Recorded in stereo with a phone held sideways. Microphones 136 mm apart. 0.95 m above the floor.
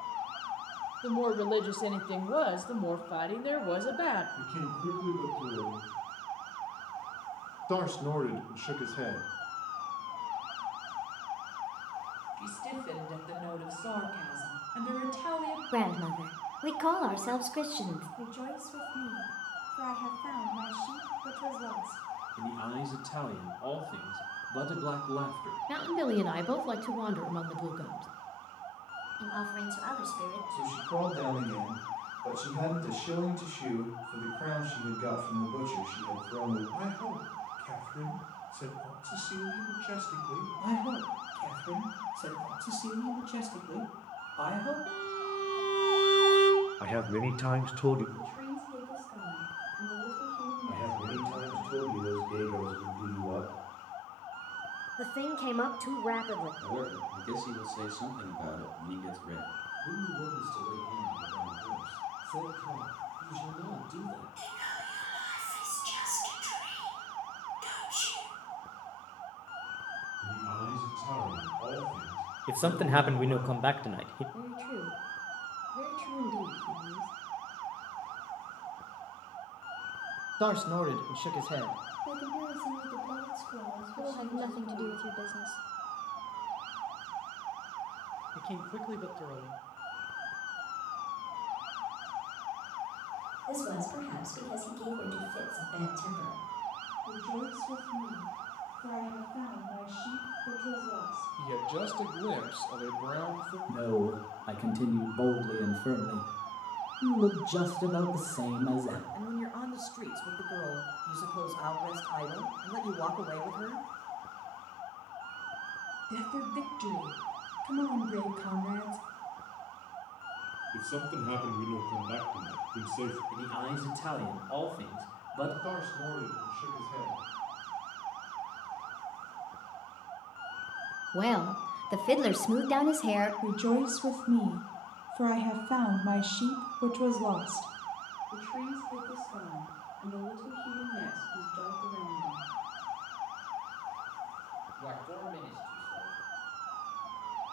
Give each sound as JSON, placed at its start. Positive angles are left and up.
{"t": 1.0, "sound": "a woman speaking", "side_deg": 40, "distance_m": 0.5}
{"t": 4.4, "sound": "a man speaking", "side_deg": 30, "distance_m": 5.5}
{"t": 7.7, "sound": "a man speaking", "side_deg": 20, "distance_m": 0.9}
{"t": 12.4, "sound": "a woman speaking", "side_deg": 75, "distance_m": 1.9}
{"t": 15.7, "sound": "a woman speaking", "side_deg": -10, "distance_m": 0.8}
{"t": 18.2, "sound": "a woman speaking", "side_deg": 15, "distance_m": 1.9}
{"t": 22.4, "sound": "a man speaking", "side_deg": 30, "distance_m": 1.0}
{"t": 25.7, "sound": "a woman speaking", "side_deg": -5, "distance_m": 0.7}
{"t": 29.2, "sound": "a woman speaking", "side_deg": 5, "distance_m": 1.8}
{"t": 30.5, "sound": "a man speaking", "side_deg": 20, "distance_m": 5.0}
{"t": 36.7, "sound": "a man speaking", "side_deg": 15, "distance_m": 3.0}
{"t": 40.6, "sound": "a man speaking", "side_deg": 50, "distance_m": 1.8}
{"t": 44.9, "sound": "a violin", "side_deg": 65, "distance_m": 1.3}
{"t": 46.8, "sound": "a man speaking", "side_deg": 10, "distance_m": 0.6}
{"t": 48.1, "sound": "a woman speaking", "side_deg": 15, "distance_m": 4.5}
{"t": 50.7, "sound": "a man speaking", "side_deg": -15, "distance_m": 5.0}
{"t": 55.0, "sound": "a woman speaking", "side_deg": 20, "distance_m": 0.8}
{"t": 56.6, "sound": "a man speaking", "side_deg": -60, "distance_m": 2.0}
{"t": 59.8, "sound": "a man speaking", "side_deg": 50, "distance_m": 3.5}
{"t": 64.4, "sound": "whispering", "side_deg": 65, "distance_m": 3.5}
{"t": 70.2, "sound": "a man speaking", "side_deg": -25, "distance_m": 5.0}
{"t": 72.5, "sound": "a man speaking", "side_deg": -10, "distance_m": 0.5}
{"t": 74.3, "sound": "a woman speaking", "side_deg": -30, "distance_m": 0.9}
{"t": 80.4, "sound": "a man speaking", "side_deg": -40, "distance_m": 0.8}
{"t": 82.0, "sound": "a woman speaking", "side_deg": 75, "distance_m": 2.0}
{"t": 84.0, "sound": "a woman speaking", "side_deg": -35, "distance_m": 0.5}
{"t": 88.3, "sound": "a man speaking", "side_deg": 5, "distance_m": 0.9}
{"t": 93.5, "sound": "a woman speaking", "side_deg": -20, "distance_m": 5.0}
{"t": 97.1, "sound": "a woman speaking", "side_deg": 80, "distance_m": 3.0}
{"t": 101.4, "sound": "a man speaking", "side_deg": 40, "distance_m": 1.0}
{"t": 103.7, "sound": "a man speaking", "side_deg": 20, "distance_m": 0.9}
{"t": 109.1, "sound": "a man speaking", "side_deg": 25, "distance_m": 1.0}
{"t": 116.1, "sound": "a woman speaking", "side_deg": -75, "distance_m": 1.4}
{"t": 120.7, "sound": "a man speaking", "side_deg": -60, "distance_m": 1.9}
{"t": 123.3, "sound": "a man speaking", "side_deg": 15, "distance_m": 1.6}
{"t": 125.6, "sound": "a man speaking", "side_deg": 0, "distance_m": 5.0}
{"t": 131.1, "sound": "a woman speaking", "side_deg": 0, "distance_m": 0.6}
{"t": 133.4, "sound": "a woman speaking", "side_deg": -40, "distance_m": 0.7}
{"t": 138.3, "sound": "a woman speaking", "side_deg": 5, "distance_m": 5.0}
{"t": 144.8, "sound": "a man speaking", "side_deg": 55, "distance_m": 3.5}